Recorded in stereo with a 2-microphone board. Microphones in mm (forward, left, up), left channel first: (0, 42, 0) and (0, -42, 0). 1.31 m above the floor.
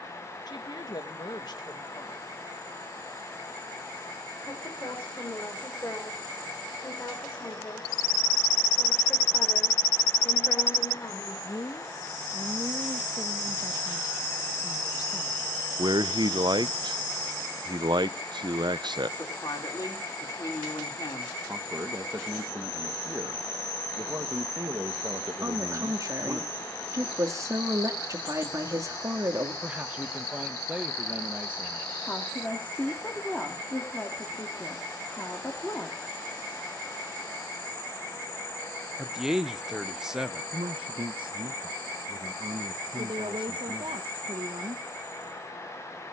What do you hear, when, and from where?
0.5 s a woman speaking: 55° left (ahead or behind), 1.9 m
4.5 s a woman speaking: 30° left (ahead or behind), 4 m
11.4 s a woman speaking: 50° left (ahead or behind), 1.5 m
15.8 s a man speaking: 60° right (ahead or behind), 0.6 m
19.2 s a woman speaking: 50° left (ahead or behind), 4 m
21.5 s a man speaking: 35° right (ahead or behind), 1.5 m
25.4 s a woman speaking: 40° right (ahead or behind), 2 m
29.6 s a man speaking: 20° right (ahead or behind), 0.9 m
32.0 s a woman speaking: 20° left (ahead or behind), 2.5 m
39.0 s a man speaking: 5° right (ahead or behind), 0.7 m
40.5 s a man speaking: 75° right (ahead or behind), 0.7 m
43.0 s a woman speaking: 80° right, 1.4 m